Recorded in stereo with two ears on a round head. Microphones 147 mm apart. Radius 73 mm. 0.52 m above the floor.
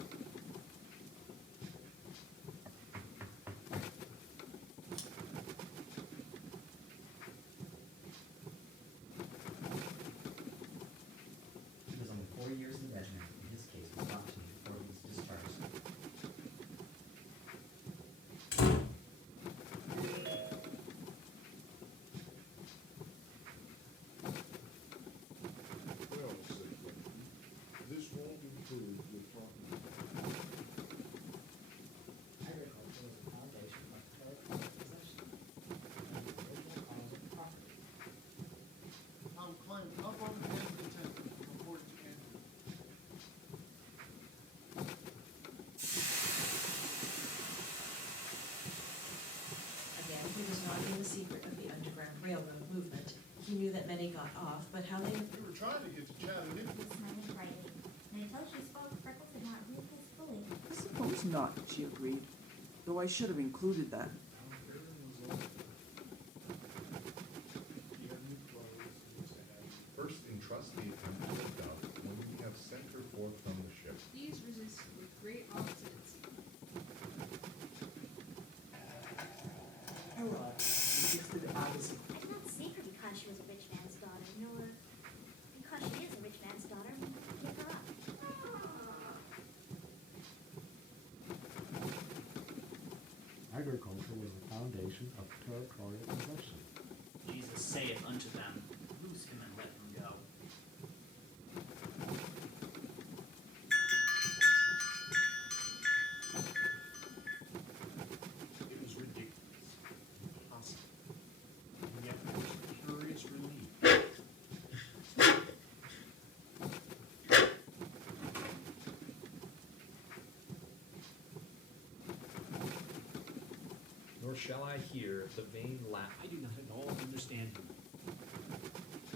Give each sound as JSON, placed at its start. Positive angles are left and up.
{"t": 2.6, "sound": "knocking", "side_deg": -15, "distance_m": 0.8}
{"t": 4.9, "sound": "scissors", "side_deg": 5, "distance_m": 1.5}
{"t": 11.9, "sound": "a man speaking", "side_deg": -30, "distance_m": 3.0}
{"t": 18.5, "sound": "a door slam", "side_deg": 75, "distance_m": 1.5}
{"t": 19.9, "sound": "a ringtone", "side_deg": -65, "distance_m": 1.0}
{"t": 26.1, "sound": "a man speaking", "side_deg": 25, "distance_m": 1.3}
{"t": 32.4, "sound": "a man speaking", "side_deg": -20, "distance_m": 3.5}
{"t": 39.4, "sound": "a man speaking", "side_deg": 5, "distance_m": 4.0}
{"t": 45.8, "sound": "frying", "side_deg": -20, "distance_m": 3.5}
{"t": 50.0, "sound": "a woman speaking", "side_deg": 30, "distance_m": 4.5}
{"t": 55.3, "sound": "a man speaking", "side_deg": -55, "distance_m": 2.5}
{"t": 56.7, "sound": "a woman speaking", "side_deg": 10, "distance_m": 4.5}
{"t": 60.7, "sound": "a woman speaking", "side_deg": -20, "distance_m": 0.6}
{"t": 64.3, "sound": "a man speaking", "side_deg": 0, "distance_m": 5.0}
{"t": 70.0, "sound": "a man speaking", "side_deg": -50, "distance_m": 2.0}
{"t": 74.1, "sound": "a woman speaking", "side_deg": 30, "distance_m": 5.5}
{"t": 78.7, "sound": "a hiss", "side_deg": 15, "distance_m": 0.8}
{"t": 80.2, "sound": "a woman speaking", "side_deg": 25, "distance_m": 4.0}
{"t": 82.1, "sound": "a woman speaking", "side_deg": 55, "distance_m": 2.0}
{"t": 88.2, "sound": "a squeak", "side_deg": -60, "distance_m": 2.5}
{"t": 93.5, "sound": "a man speaking", "side_deg": -10, "distance_m": 0.9}
{"t": 97.3, "sound": "a man speaking", "side_deg": 30, "distance_m": 3.5}
{"t": 103.7, "sound": "a doorbell", "side_deg": 5, "distance_m": 1.7}
{"t": 108.7, "sound": "a man speaking", "side_deg": 40, "distance_m": 1.6}
{"t": 113.8, "sound": "a dog barking", "side_deg": 75, "distance_m": 0.6}
{"t": 118.2, "sound": "a rattle", "side_deg": -10, "distance_m": 1.2}
{"t": 124.2, "sound": "a man speaking", "side_deg": 40, "distance_m": 1.0}
{"t": 126.2, "sound": "a man speaking", "side_deg": -35, "distance_m": 1.0}